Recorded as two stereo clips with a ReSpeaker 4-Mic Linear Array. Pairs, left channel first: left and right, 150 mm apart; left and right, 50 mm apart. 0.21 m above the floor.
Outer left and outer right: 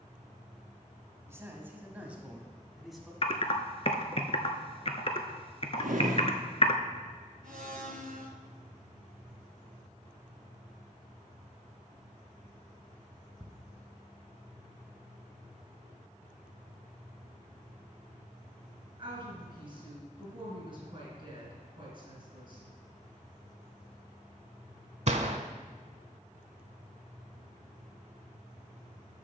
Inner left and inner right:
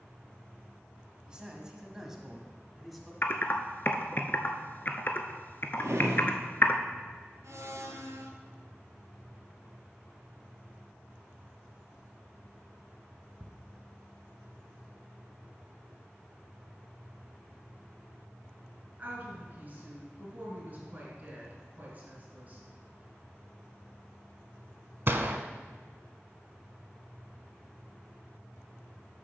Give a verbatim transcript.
Isa, it's a nice ball. This ball. Out of Kisu, performing was quite dead, quite senseless.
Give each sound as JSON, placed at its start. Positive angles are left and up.
{"t": 1.3, "sound": "a man speaking", "side_deg": -20, "distance_m": 1.1}
{"t": 3.2, "sound": "typing on a keyboard", "side_deg": 45, "distance_m": 0.6}
{"t": 5.8, "sound": "a drawer", "side_deg": -80, "distance_m": 1.1}
{"t": 7.4, "sound": "a blender", "side_deg": -85, "distance_m": 0.8}
{"t": 13.4, "sound": "ticking", "side_deg": -5, "distance_m": 1.1}
{"t": 19.0, "sound": "a woman speaking", "side_deg": -35, "distance_m": 3.0}
{"t": 25.1, "sound": "a gunshot", "side_deg": -55, "distance_m": 0.6}